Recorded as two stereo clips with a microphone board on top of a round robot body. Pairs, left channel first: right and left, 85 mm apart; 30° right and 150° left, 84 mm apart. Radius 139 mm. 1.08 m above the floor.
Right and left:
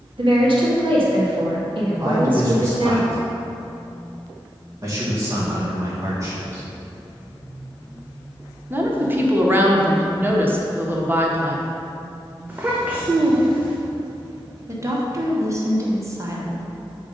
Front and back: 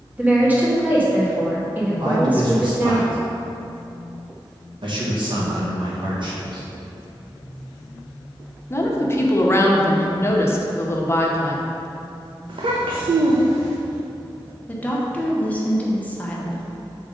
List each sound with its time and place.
0.2 s a woman speaking: 80° left, 1.8 m
2.0 s a man speaking: 140° left, 1.6 m
8.7 s a woman speaking: 25° left, 1.2 m
12.5 s a child speaking: 160° left, 0.7 m
14.7 s a woman speaking: 40° left, 1.1 m